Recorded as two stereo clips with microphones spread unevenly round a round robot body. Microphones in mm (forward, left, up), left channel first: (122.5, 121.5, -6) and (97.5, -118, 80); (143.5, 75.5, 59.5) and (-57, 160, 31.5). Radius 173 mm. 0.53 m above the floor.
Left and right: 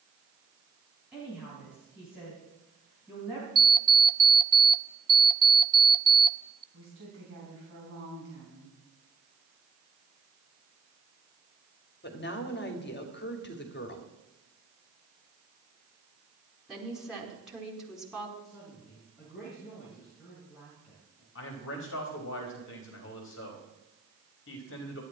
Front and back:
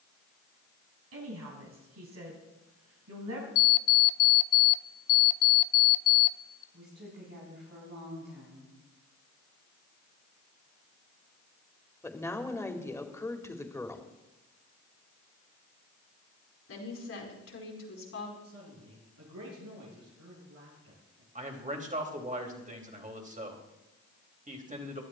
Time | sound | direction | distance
1.1 | a woman speaking | 175° left | 3.5 m
3.5 | an alarm clock | 15° right | 0.6 m
6.7 | a woman speaking | 150° right | 6.5 m
12.0 | a woman speaking | 60° left | 2.5 m
16.7 | a woman speaking | 5° right | 5 m
18.4 | a man speaking | 170° left | 7.5 m
21.4 | a man speaking | 105° left | 3.5 m